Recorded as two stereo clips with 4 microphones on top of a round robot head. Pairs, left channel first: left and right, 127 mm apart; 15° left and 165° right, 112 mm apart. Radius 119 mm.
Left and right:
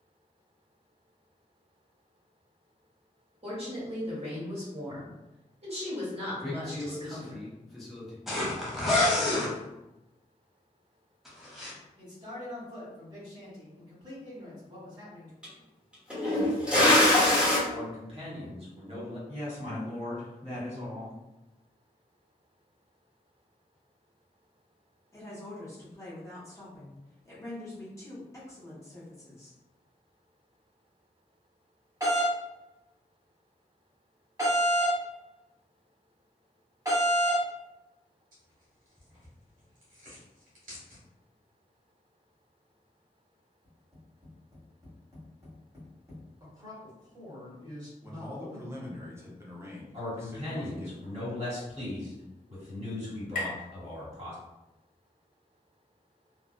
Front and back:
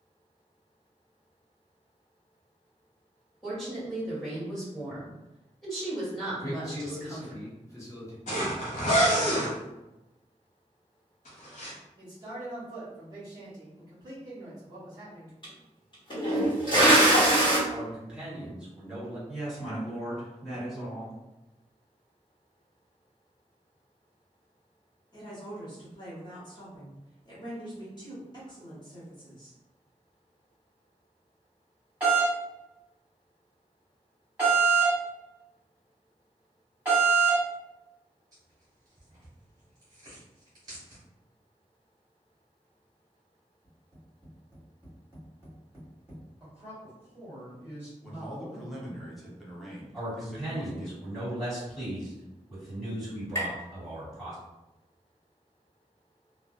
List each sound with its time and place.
3.4 s a woman speaking: 70° right, 1.6 m
6.3 s a man speaking: 5° left, 1.1 m
8.3 s a zipper: straight ahead, 0.8 m
12.0 s a man speaking: 130° right, 1.3 m
15.4 s a toilet flushing: 10° right, 1.2 m
17.7 s a man speaking: 90° right, 1.3 m
19.3 s a woman speaking: 75° right, 1.8 m
25.1 s a woman speaking: 35° left, 1.4 m
32.0 s a doorbell: 110° right, 1.8 m
38.3 s tearing paper: 105° right, 1.1 m
43.6 s tapping: 125° right, 1.5 m
46.4 s a man speaking: 45° right, 1.7 m
48.0 s a man speaking: 75° right, 0.7 m
49.9 s a man speaking: 70° right, 1.9 m
53.4 s tapping: 80° left, 0.8 m